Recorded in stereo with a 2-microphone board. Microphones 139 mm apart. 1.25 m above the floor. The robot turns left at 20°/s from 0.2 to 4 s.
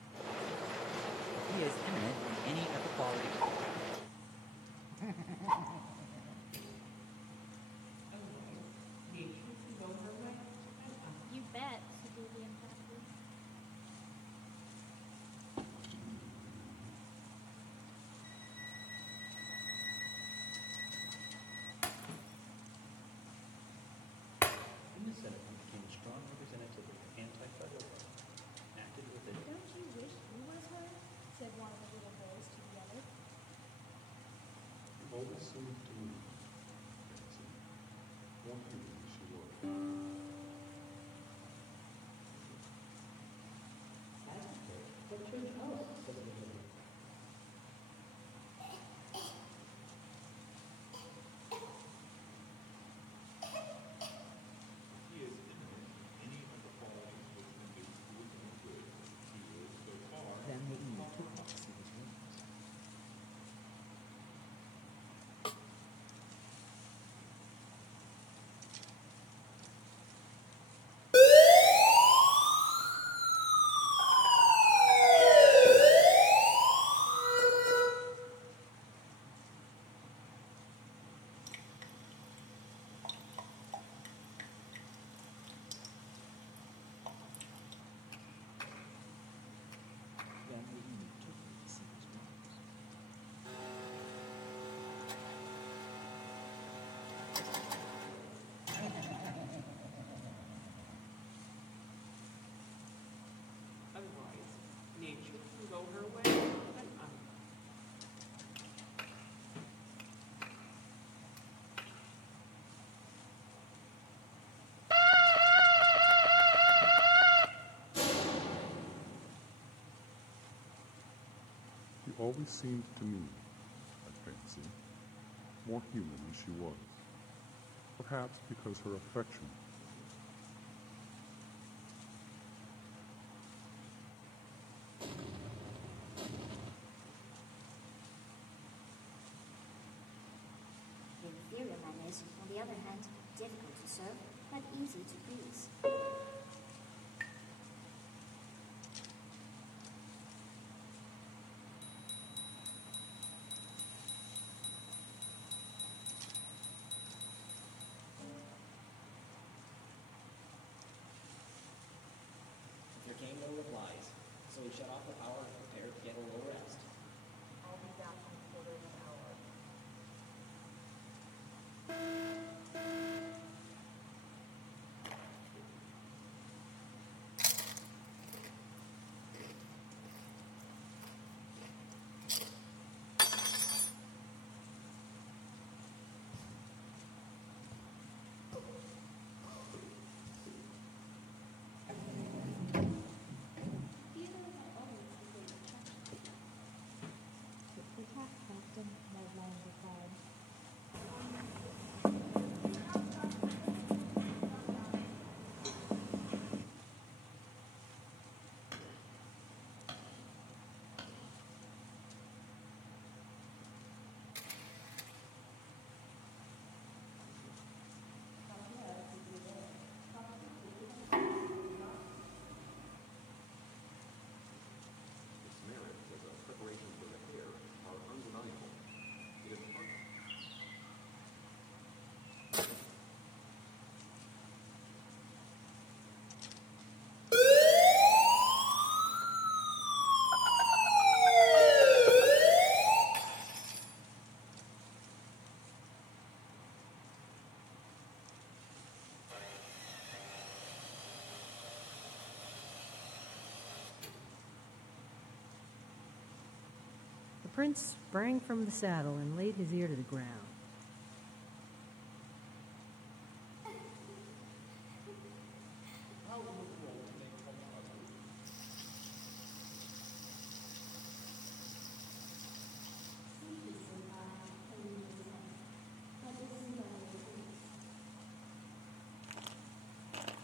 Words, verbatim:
He is eminent in any of the qualities. You bet, Cerulean Pastor. In the Senate, he became a strong representative of the anti-federal law, acted with it. Don't you wish you was her? Said one of the little boys to the other. It always seemed to me, Betsy, one thing she was. What church house? Said the little boy. He is eminent in any of the qualities which induce good and good. He is so far. Then the evil took off his wings. Nature can go her way, and I. You always seemed to me, I fancy, more human than she was. Perhaps because her affection inferior manners, on the other hand, difficult to serve, but easy to please. There came no replies, so he shut off the power and prepared to get a little rest. I'll be back in a quarter of an hour. The prince sprang from the saddle and laid his ear to the ground.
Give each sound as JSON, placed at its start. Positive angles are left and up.
{"t": 1.4, "sound": "a man speaking", "azimuth_deg": 25, "distance_m": 1.0}
{"t": 3.4, "sound": "a whoosh", "side_deg": 5, "distance_m": 2.5}
{"t": 4.9, "sound": "laughter", "side_deg": -15, "distance_m": 1.0}
{"t": 6.5, "sound": "a microwave", "side_deg": 80, "distance_m": 4.0}
{"t": 8.1, "sound": "a woman speaking", "side_deg": 75, "distance_m": 9.5}
{"t": 11.3, "sound": "a woman speaking", "side_deg": 10, "distance_m": 1.6}
{"t": 15.6, "sound": "a drawer", "side_deg": -45, "distance_m": 1.1}
{"t": 18.2, "sound": "a violin", "side_deg": 10, "distance_m": 0.6}
{"t": 21.8, "sound": "breaking glass", "side_deg": 15, "distance_m": 1.5}
{"t": 24.9, "sound": "a man speaking", "side_deg": -85, "distance_m": 1.9}
{"t": 29.4, "sound": "a woman speaking", "side_deg": 35, "distance_m": 1.7}
{"t": 35.0, "sound": "a man speaking", "side_deg": -5, "distance_m": 5.0}
{"t": 39.6, "sound": "a guitar", "side_deg": 10, "distance_m": 4.0}
{"t": 44.2, "sound": "a man speaking", "side_deg": 40, "distance_m": 5.0}
{"t": 48.6, "sound": "a cough", "side_deg": 75, "distance_m": 3.5}
{"t": 54.9, "sound": "a man speaking", "side_deg": 75, "distance_m": 4.0}
{"t": 60.4, "sound": "a man speaking", "side_deg": 65, "distance_m": 1.1}
{"t": 65.5, "sound": "a snare drum", "side_deg": 40, "distance_m": 0.6}
{"t": 71.1, "sound": "a siren", "side_deg": 30, "distance_m": 4.0}
{"t": 81.5, "sound": "dripping", "side_deg": -60, "distance_m": 1.1}
{"t": 88.1, "sound": "a clap", "side_deg": 30, "distance_m": 6.0}
{"t": 90.5, "sound": "a man speaking", "side_deg": -45, "distance_m": 1.6}
{"t": 93.5, "sound": "a blender", "side_deg": -30, "distance_m": 4.5}
{"t": 98.7, "sound": "laughter", "side_deg": -50, "distance_m": 2.5}
{"t": 103.9, "sound": "a woman speaking", "side_deg": 0, "distance_m": 3.5}
{"t": 106.2, "sound": "a door slam", "side_deg": 80, "distance_m": 2.5}
{"t": 108.5, "sound": "a clap", "side_deg": 10, "distance_m": 5.0}
{"t": 114.9, "sound": "a scream", "side_deg": -30, "distance_m": 0.7}
{"t": 118.0, "sound": "a door slam", "side_deg": 45, "distance_m": 2.0}
{"t": 122.1, "sound": "a man speaking", "side_deg": 20, "distance_m": 0.5}
{"t": 135.0, "sound": "an explosion", "side_deg": -35, "distance_m": 0.8}
{"t": 141.2, "sound": "a woman speaking", "side_deg": 20, "distance_m": 3.0}
{"t": 145.8, "sound": "a piano", "side_deg": 5, "distance_m": 4.5}
{"t": 147.2, "sound": "tapping", "side_deg": -5, "distance_m": 1.4}
{"t": 151.8, "sound": "a bicycle bell", "side_deg": 55, "distance_m": 3.5}
{"t": 158.2, "sound": "a snare drum", "side_deg": 70, "distance_m": 3.0}
{"t": 162.9, "sound": "a man speaking", "side_deg": 50, "distance_m": 3.0}
{"t": 167.6, "sound": "a woman speaking", "side_deg": -15, "distance_m": 5.0}
{"t": 171.9, "sound": "an alarm", "side_deg": -25, "distance_m": 4.0}
{"t": 175.0, "sound": "a splash", "side_deg": 50, "distance_m": 5.0}
{"t": 177.4, "sound": "chewing", "side_deg": -70, "distance_m": 1.3}
{"t": 183.2, "sound": "cutlery clinking", "side_deg": 30, "distance_m": 0.5}
{"t": 186.3, "sound": "a pop", "side_deg": 35, "distance_m": 5.5}
{"t": 191.9, "sound": "a sliding door", "side_deg": -75, "distance_m": 1.1}
{"t": 194.0, "sound": "a woman speaking", "side_deg": 50, "distance_m": 2.5}
{"t": 196.1, "sound": "a zipper", "side_deg": 0, "distance_m": 2.0}
{"t": 197.7, "sound": "a woman speaking", "side_deg": -40, "distance_m": 1.2}
{"t": 200.9, "sound": "knocking", "side_deg": -15, "distance_m": 0.8}
{"t": 205.7, "sound": "a cowbell", "side_deg": -45, "distance_m": 1.4}
{"t": 208.7, "sound": "hammering", "side_deg": -25, "distance_m": 4.0}
{"t": 214.3, "sound": "a camera shutter", "side_deg": -15, "distance_m": 7.0}
{"t": 218.5, "sound": "a woman speaking", "side_deg": 30, "distance_m": 7.5}
{"t": 221.0, "sound": "knocking", "side_deg": -70, "distance_m": 1.3}
{"t": 225.4, "sound": "a man speaking", "side_deg": 30, "distance_m": 4.0}
{"t": 228.9, "sound": "a bird", "side_deg": 30, "distance_m": 7.5}
{"t": 232.5, "sound": "a gunshot", "side_deg": -30, "distance_m": 1.0}
{"t": 237.3, "sound": "a siren", "side_deg": -30, "distance_m": 4.0}
{"t": 243.1, "sound": "cutlery clinking", "side_deg": 70, "distance_m": 7.0}
{"t": 249.3, "sound": "sawing", "side_deg": -15, "distance_m": 5.0}
{"t": 254.0, "sound": "a microwave", "side_deg": -10, "distance_m": 3.0}
{"t": 257.4, "sound": "a woman speaking", "side_deg": -15, "distance_m": 0.6}
{"t": 263.6, "sound": "a giggle", "side_deg": 0, "distance_m": 8.5}
{"t": 266.2, "sound": "a man speaking", "side_deg": 40, "distance_m": 7.0}
{"t": 268.4, "sound": "frying", "side_deg": 70, "distance_m": 5.0}
{"t": 273.2, "sound": "a woman speaking", "side_deg": 5, "distance_m": 9.5}
{"t": 279.2, "sound": "a crack", "side_deg": -45, "distance_m": 0.9}